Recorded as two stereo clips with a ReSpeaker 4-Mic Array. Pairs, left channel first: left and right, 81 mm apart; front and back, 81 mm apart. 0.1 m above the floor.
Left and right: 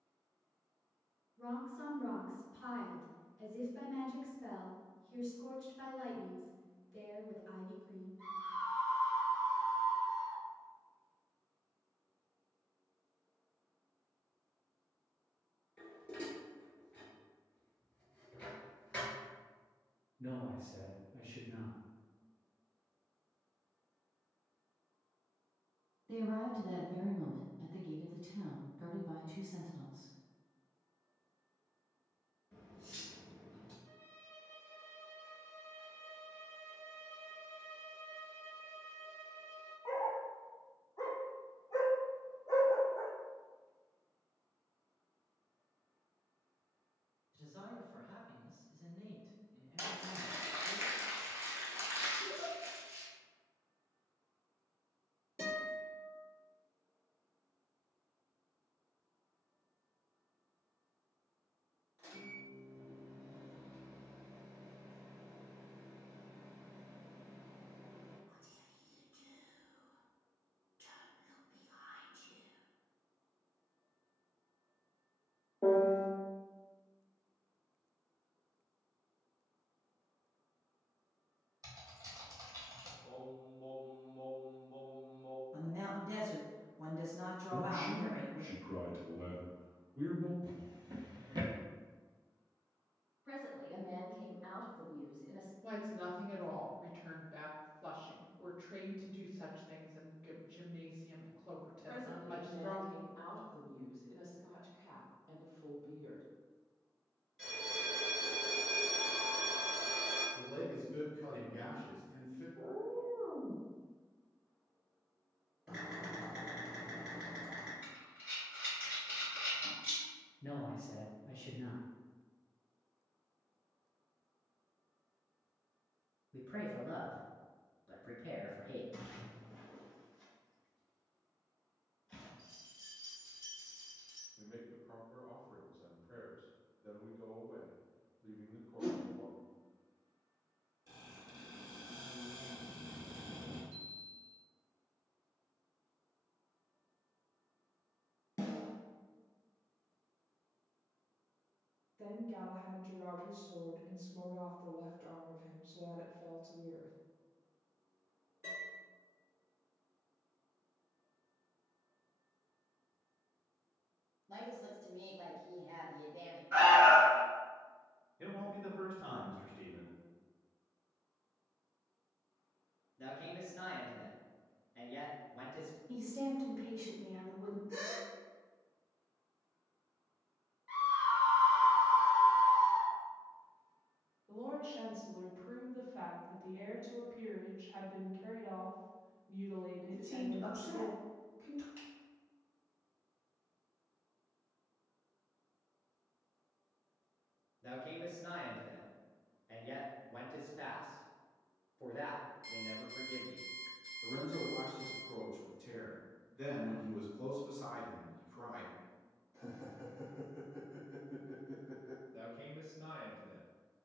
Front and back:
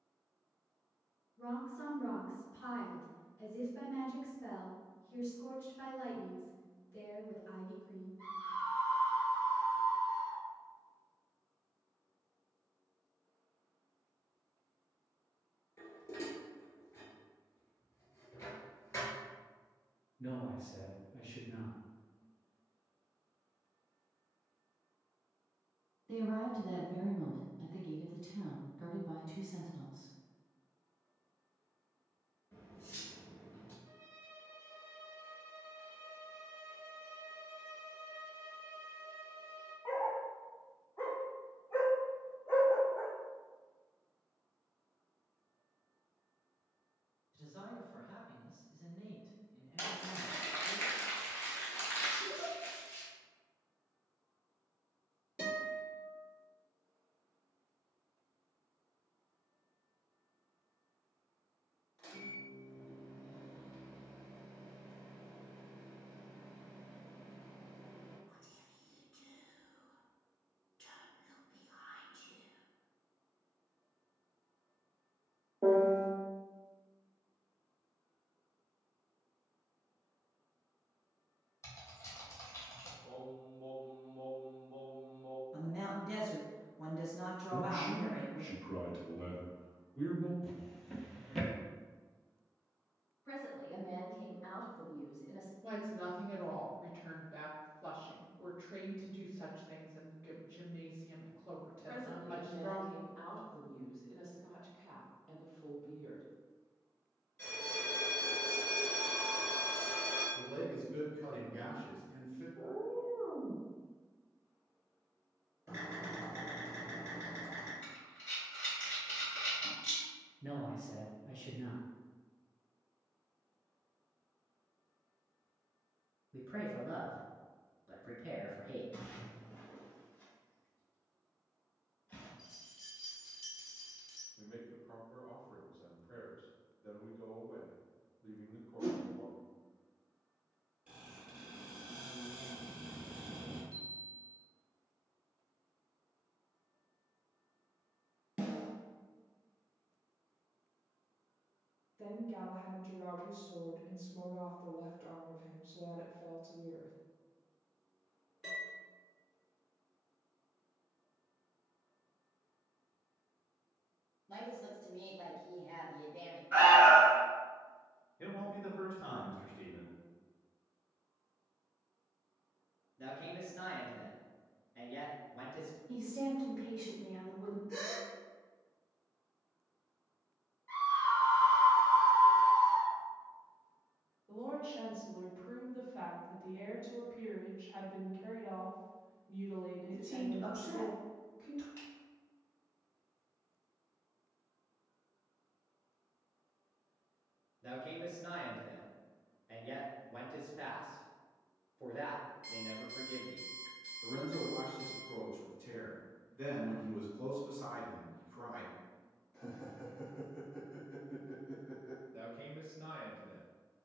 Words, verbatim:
Rocks on rocks piled, as if by magic spell, here scorched by lightnings, there with ivy green. No, I said, I should not. They arrived at that very moment at the gate of the town, guarded by two sentinels. The desire for happiness is innate in every animal. Whatever you do, don't look behind you. On the mountain desert, one does not draw Don't out shoot, near it. She cried to the lad. We're both. Presently, a man came out of the mews in a. Why, it's nothing at all, returned Beth, flushing. We're trained to do such things at the gymnasium at Cloverton. Presently, Not much a man strong... came out of the mews in a Scotch cap and a full beard. The leg is good cutting gashes and fit. No, I said, I should not. We pray for love, but prepare for hate. We make the proper offerings and prayers. Then we go away, leaving the court alone. Then Galahad drew out his sword and smote off the left arm of him so that it fell to the earth. Midas looks to me like he had the advantage. It won't be the first time, Mister Stephen. Thou camest nigh unto them, and yet wentest... He stamped impatiently on the wooden... The Lord Chancellor proved the fact that the heir to a peerage had been carried off, mutilated, it seemed and upset. Cont Thou camest nigh unto them, and yet wentest fast. For that they never forgive thee. Lorenzo watched his approach with terror. Then, when he was close beside him, he cried, Thou camest nigh unto them,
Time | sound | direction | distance
1.4 | a woman speaking | straight ahead | 1.5 m
8.2 | a scream | 15° left | 1.7 m
15.8 | dishes clattering | 20° left | 1.0 m
20.2 | a man speaking | 70° right | 1.6 m
26.1 | a woman speaking | 100° right | 1.2 m
32.5 | cutlery clinking | 30° left | 0.9 m
33.9 | a violin | 140° left | 0.5 m
39.9 | a dog barking | 60° left | 0.6 m
47.3 | a man speaking | 130° right | 1.8 m
49.8 | crumpling | 55° right | 0.8 m
52.2 | a giggle | 85° right | 0.8 m
55.4 | a guitar | 120° right | 2.0 m
62.0 | a microwave | 60° right | 1.3 m
68.3 | whispering | 75° right | 1.3 m
75.6 | a piano | 140° left | 0.5 m
81.6 | typing on a keyboard | 50° right | 0.9 m
83.0 | singing | 115° left | 0.9 m
85.5 | a man speaking | 95° right | 1.3 m
87.5 | a man speaking | 80° right | 1.3 m
90.4 | a drawer | 90° right | 0.6 m
93.2 | a woman speaking | 30° right | 1.4 m
95.6 | a woman speaking | 145° right | 1.5 m
101.9 | a woman speaking | 80° right | 1.7 m
107.4 | a bell | 10° left | 1.8 m
110.3 | a man speaking | 130° left | 1.4 m
112.5 | a cat meowing | 75° right | 1.5 m
115.7 | typing on a keyboard | 160° right | 1.9 m
117.8 | breathing | 60° right | 1.8 m
120.4 | a man speaking | 140° left | 1.2 m
126.3 | a man speaking | 145° left | 1.5 m
128.9 | a splash | 20° left | 0.9 m
132.4 | keys jangling | 90° right | 1.7 m
134.4 | a man speaking | 80° right | 1.5 m
138.8 | a whoosh | 160° right | 1.1 m
140.9 | a squeak | 105° right | 1.3 m
143.7 | a chime | 130° left | 0.5 m
148.4 | a snare drum | 120° left | 1.4 m
152.0 | a woman speaking | 160° left | 1.6 m
158.4 | a piano | 95° right | 1.6 m
164.3 | a woman speaking | 75° right | 1.8 m
166.5 | an alarm | 125° right | 1.3 m
168.2 | a man speaking | 40° right | 1.2 m
173.0 | a man speaking | 35° left | 1.7 m
175.9 | a woman speaking | 105° right | 1.9 m
177.7 | a gasp | 80° right | 1.9 m
180.7 | a scream | 25° right | 1.3 m
184.3 | a woman speaking | 135° right | 1.6 m
189.9 | a woman speaking | 105° right | 1.6 m
191.8 | a finger snap | 45° right | 1.3 m
197.6 | a man speaking | 130° left | 1.1 m
202.4 | an alarm clock | 110° right | 1.2 m
204.0 | a man speaking | 165° right | 1.4 m
209.3 | laughter | 75° right | 1.6 m
212.1 | a man speaking | 120° right | 1.7 m